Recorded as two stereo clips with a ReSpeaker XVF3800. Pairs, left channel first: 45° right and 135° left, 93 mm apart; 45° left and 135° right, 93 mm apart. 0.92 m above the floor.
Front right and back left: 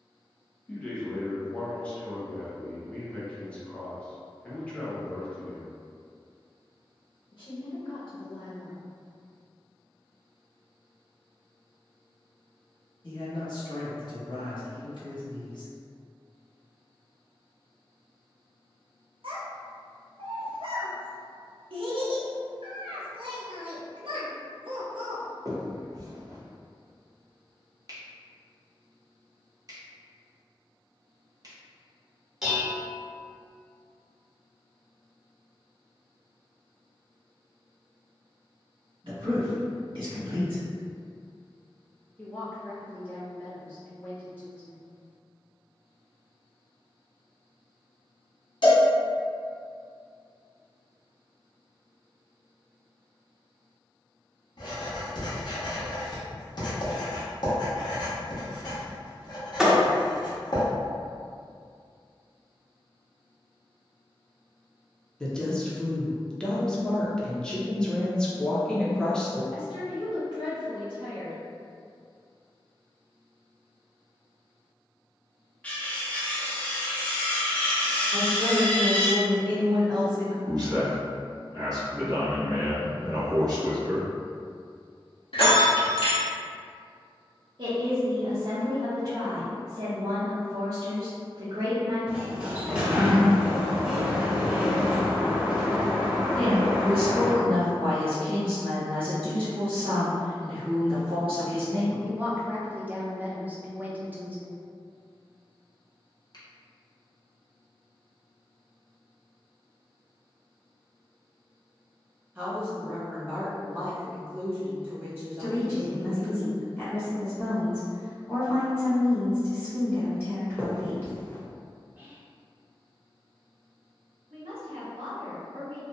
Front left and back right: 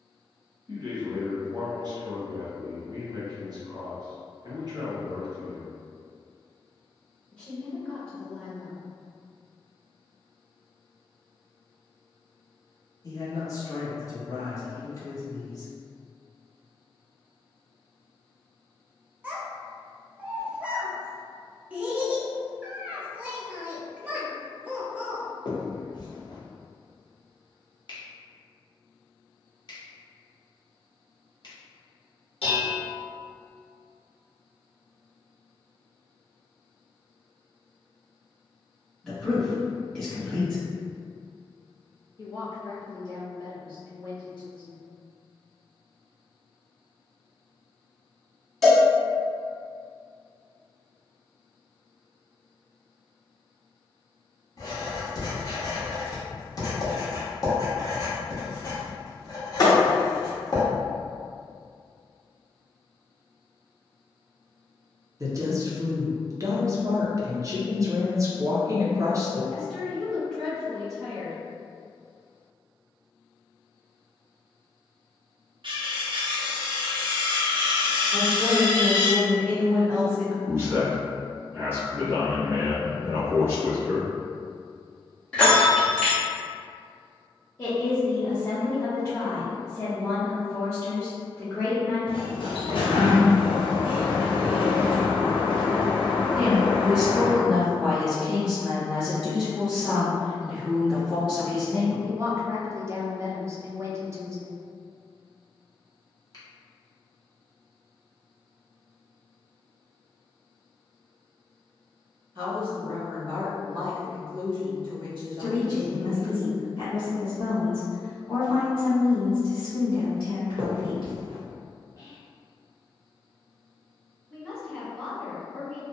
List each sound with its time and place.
0.7 s a man speaking: 115° right, 0.9 m
7.3 s a woman speaking: 35° right, 1.2 m
13.0 s a man speaking: 5° right, 1.1 m
19.2 s a child speaking: 150° left, 0.7 m
25.4 s a finger snap: 85° left, 0.6 m
32.4 s dishes clattering: 50° left, 0.8 m
39.0 s a man speaking: 130° left, 1.6 m
42.2 s a woman speaking: 20° left, 1.5 m
48.6 s a cowbell: 40° right, 1.5 m
54.6 s writing: 5° right, 0.9 m
59.6 s a thud: 50° left, 0.5 m
65.2 s a woman speaking: 120° right, 0.6 m
69.5 s a woman speaking: 45° right, 1.3 m
75.6 s cutlery clinking: 120° right, 0.5 m
78.1 s a woman speaking: 110° left, 0.9 m
80.5 s a man speaking: 165° left, 1.3 m
85.3 s a bell: 35° right, 0.8 m
87.6 s a woman speaking: 110° left, 0.7 m
92.1 s a sliding door: 55° left, 0.6 m
96.3 s a woman speaking: 135° left, 1.4 m
102.0 s a woman speaking: 165° right, 0.5 m
106.3 s a finger snap: 5° right, 0.8 m
112.3 s a woman speaking: 160° right, 1.3 m
115.4 s a woman speaking: 15° left, 1.5 m
120.6 s a finger snap: 120° right, 0.6 m
122.0 s whispering: 75° left, 0.8 m
124.3 s a woman speaking: 130° left, 1.4 m